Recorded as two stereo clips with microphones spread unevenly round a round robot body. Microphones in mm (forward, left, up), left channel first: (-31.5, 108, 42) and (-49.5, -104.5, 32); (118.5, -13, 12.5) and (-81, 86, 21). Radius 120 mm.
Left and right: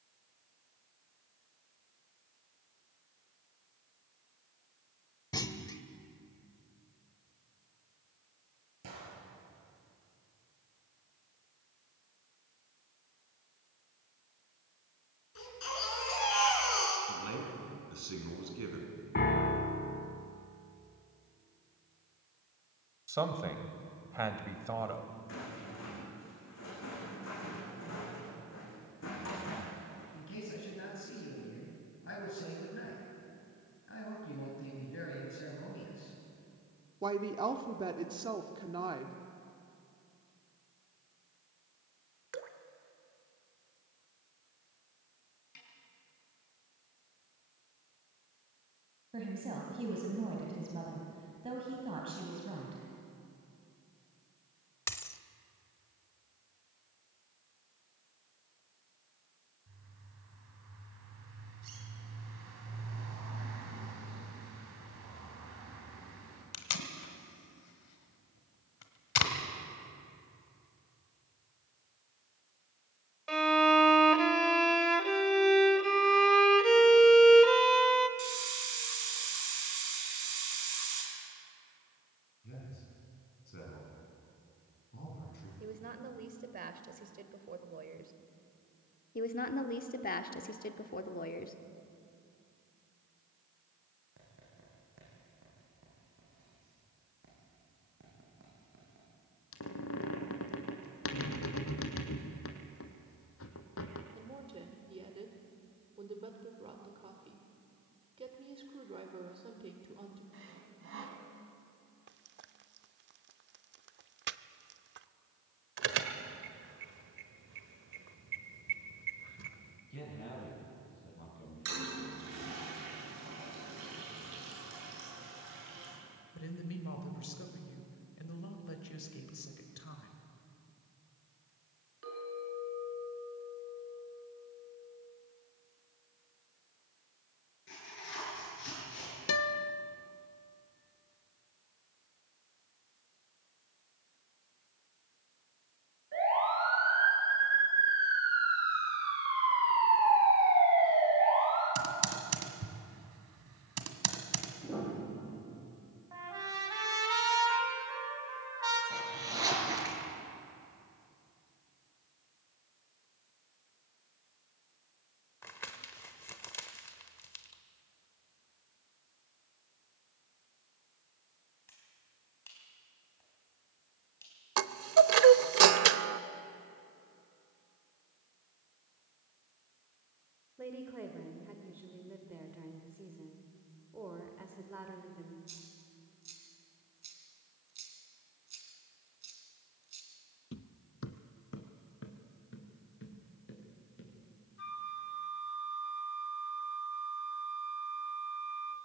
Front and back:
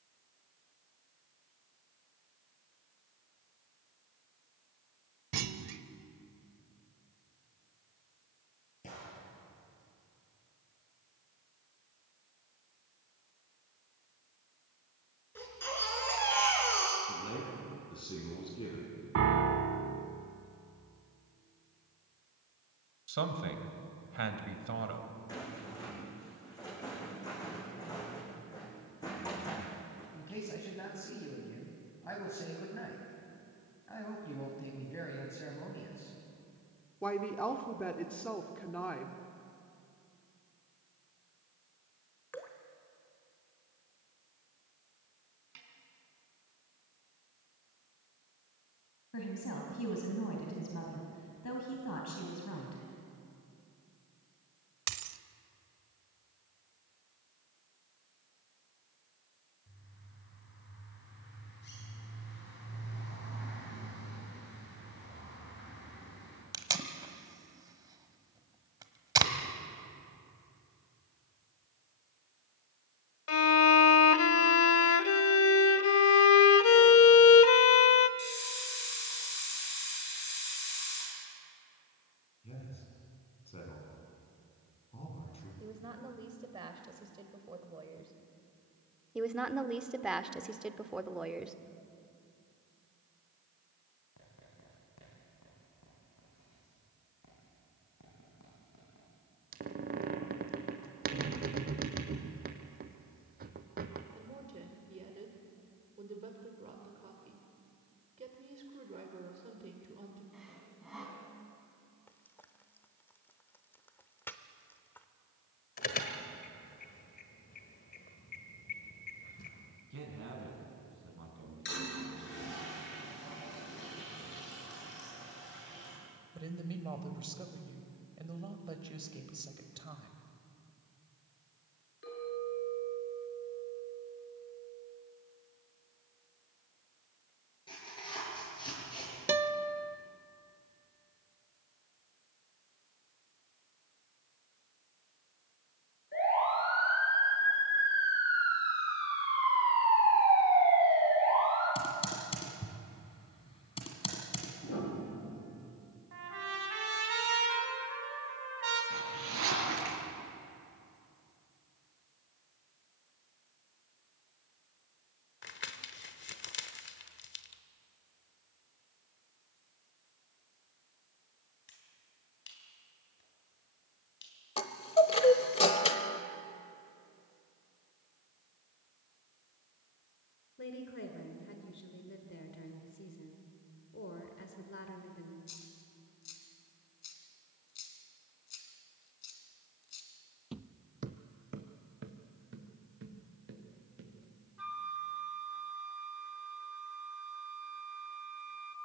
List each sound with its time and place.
5.3 s a clunk: 160° left, 1.1 m
8.8 s a gunshot: 90° right, 7 m
15.3 s a baby crying: 55° left, 4.5 m
17.1 s a man speaking: 95° right, 4.5 m
19.1 s a piano: 130° left, 1.4 m
23.1 s a man speaking: 170° right, 2.0 m
25.3 s a rattle: 45° left, 6.5 m
30.1 s a man speaking: 50° left, 3 m
37.0 s a woman speaking: 100° right, 1.1 m
42.3 s dripping: 105° right, 1.5 m
45.5 s a snare drum: 130° left, 5 m
49.1 s a woman speaking: 25° right, 2.5 m
54.9 s a dropped coin: 165° left, 0.8 m
59.7 s a bird: 75° right, 4.5 m
66.5 s tape being pulled: 80° left, 1.5 m
73.3 s a violin: 5° right, 0.6 m
78.2 s a hiss: 75° right, 5 m
82.4 s a man speaking: 35° left, 5.5 m
85.6 s a woman speaking: 135° right, 1.9 m
89.2 s a woman speaking: 65° left, 1.1 m
94.2 s writing: 50° right, 7.5 m
99.5 s a squeak: 105° left, 1.7 m
104.2 s a woman speaking: 150° right, 1.9 m
110.3 s sawing: 120° right, 3 m
112.1 s frying: 105° right, 0.6 m
115.8 s an alarm: 75° right, 1.5 m
119.9 s a man speaking: 125° left, 4.5 m
121.7 s a toilet flushing: 75° right, 9 m
126.3 s a woman speaking: 85° left, 2.5 m
132.0 s a clink: 75° right, 5 m
137.7 s tearing paper: 45° left, 8 m
139.3 s a guitar: 75° left, 0.8 m
146.1 s a siren: 80° right, 7 m; by 151.7 s 55° right, 12 m
151.8 s typing on a keyboard: 95° right, 1.7 m
154.6 s a piano: 5° right, 8.5 m
156.1 s a trumpet: 165° right, 4 m
158.9 s a zipper: 170° right, 5 m
165.4 s crumpling: 5° left, 1.0 m
171.7 s a finger snap: 5° left, 3.5 m
174.6 s a chime: 95° right, 0.7 m
180.6 s a woman speaking: 15° right, 1.8 m
185.5 s a dropped coin: 30° right, 2 m
190.5 s footsteps: 65° left, 0.6 m; by 194.5 s 120° left, 5.5 m
194.6 s a flute: 70° left, 1.7 m